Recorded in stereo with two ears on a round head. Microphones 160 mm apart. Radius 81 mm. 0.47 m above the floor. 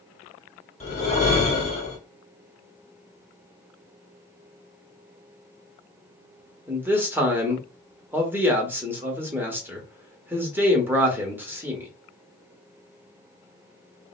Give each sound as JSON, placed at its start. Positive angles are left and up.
{"t": 0.8, "sound": "a whoosh", "side_deg": 40, "distance_m": 1.4}
{"t": 6.7, "sound": "a man speaking", "side_deg": -10, "distance_m": 1.0}